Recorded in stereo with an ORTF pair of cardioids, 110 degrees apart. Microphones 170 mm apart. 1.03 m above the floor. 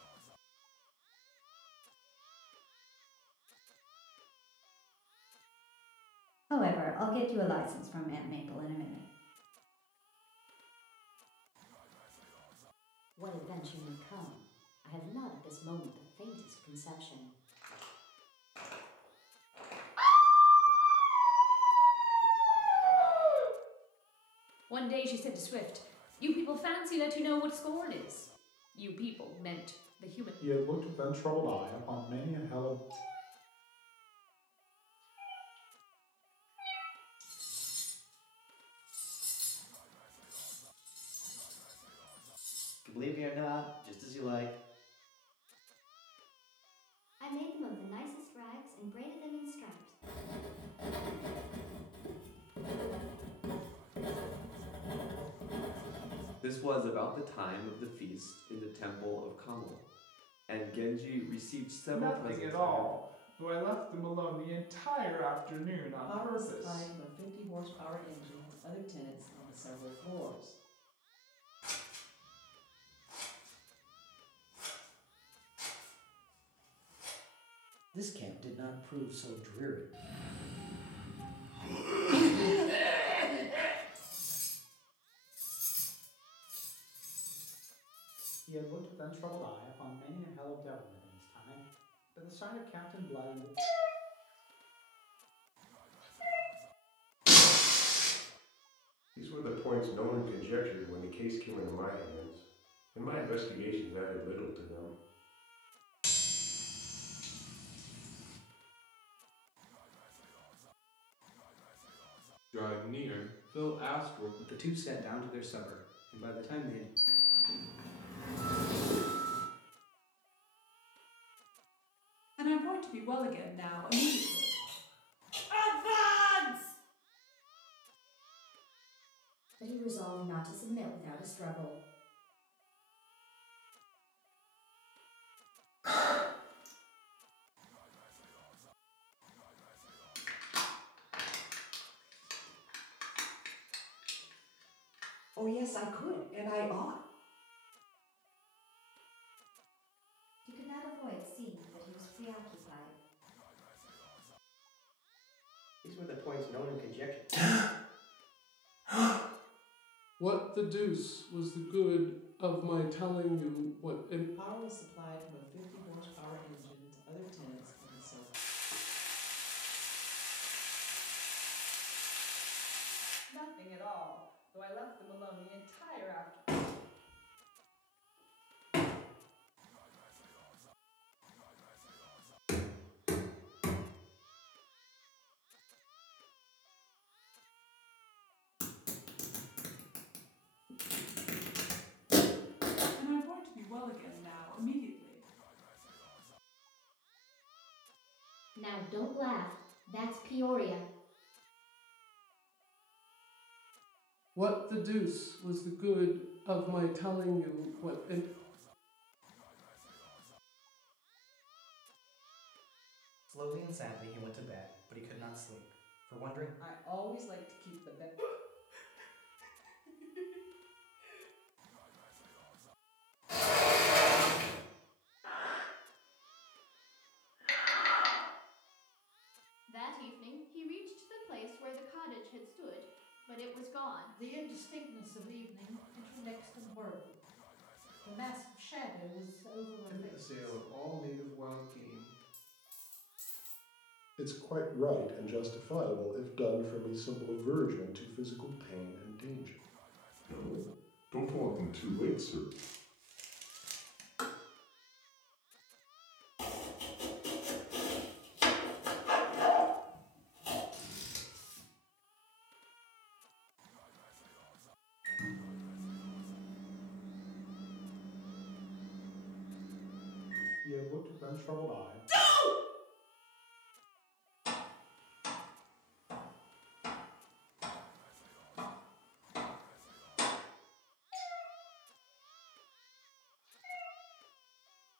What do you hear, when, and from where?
6.5 s a woman speaking: 15° left, 0.7 m
13.2 s a woman speaking: 35° left, 0.7 m
17.6 s a crack: 35° left, 0.8 m
20.0 s a scream: 5° right, 0.5 m
24.7 s a woman speaking: 70° left, 0.5 m
30.4 s a man speaking: 55° left, 0.9 m
32.9 s a cat meowing: 20° left, 0.7 m
37.2 s cutlery clinking: 30° left, 0.7 m
42.9 s a man speaking: 65° left, 0.7 m
47.2 s a woman speaking: 40° left, 0.8 m
50.0 s writing: 30° left, 0.8 m
56.4 s a man speaking: 55° left, 0.6 m
61.9 s a woman speaking: 70° right, 0.8 m
66.0 s a woman speaking: 30° left, 0.8 m
71.6 s scissors: 55° left, 1.1 m
77.9 s a man speaking: 40° right, 0.6 m
79.9 s a cough: 5° right, 0.6 m
84.0 s cutlery clinking: 70° left, 0.9 m
88.5 s a man speaking: 35° left, 0.7 m
93.6 s a cat meowing: 20° left, 0.6 m
97.3 s breaking glass: 60° left, 0.8 m
99.2 s a man speaking: 35° left, 1.1 m
106.0 s a chime: 65° left, 0.5 m
112.5 s a man speaking: 40° left, 0.7 m
114.4 s a man speaking: 50° left, 0.7 m
117.0 s a sliding door: 20° left, 0.6 m
118.9 s a zipper: 40° left, 0.8 m
122.4 s a woman speaking: 50° left, 0.6 m
123.9 s a squeak: 40° left, 1.1 m
125.5 s a shout: 55° left, 0.8 m
129.6 s a woman speaking: 65° left, 0.9 m
135.8 s breathing: 20° left, 0.7 m
140.2 s crushing: 55° left, 0.8 m
145.4 s a woman speaking: 60° left, 0.8 m
150.4 s a woman speaking: 35° left, 1.1 m
155.8 s a man speaking: 60° left, 0.8 m
157.3 s a gasp: 35° left, 1.2 m
160.2 s a woman speaking: 35° left, 0.5 m
164.3 s a woman speaking: 45° left, 0.8 m
168.3 s frying: 50° left, 0.6 m
173.3 s a woman speaking: 35° left, 1.0 m
176.5 s a door slam: 60° left, 0.7 m
182.5 s knocking: 55° left, 0.8 m
188.6 s tearing paper: 25° left, 0.7 m
193.0 s a woman speaking: 35° left, 1.2 m
198.6 s a woman speaking: 45° left, 0.6 m
204.4 s a woman speaking: 15° right, 0.6 m
213.3 s a man speaking: 60° right, 0.6 m
216.6 s a woman speaking: 20° left, 0.7 m
218.2 s a giggle: 35° left, 1.1 m
223.3 s a sliding door: 60° left, 0.8 m
225.2 s breathing: 35° left, 0.6 m
227.5 s tapping: 60° left, 0.6 m
229.7 s a woman speaking: 50° left, 0.6 m
234.2 s a man speaking: 35° left, 1.1 m
239.9 s a man speaking: 35° left, 0.8 m
242.3 s a dropped coin: 35° left, 1.1 m
244.2 s a man speaking: 25° left, 0.6 m
250.3 s a man speaking: 65° left, 0.9 m
252.5 s crumpling: 55° right, 0.5 m
254.2 s tapping: 20° left, 0.7 m
256.4 s chopping: 45° left, 0.7 m
260.7 s scissors: 40° left, 1.1 m
265.0 s a microwave: 30° left, 1.1 m
270.6 s a man speaking: 60° left, 0.8 m
272.1 s a shout: 60° left, 0.6 m
274.4 s tapping: 60° left, 0.9 m
281.1 s a cat meowing: 55° left, 0.9 m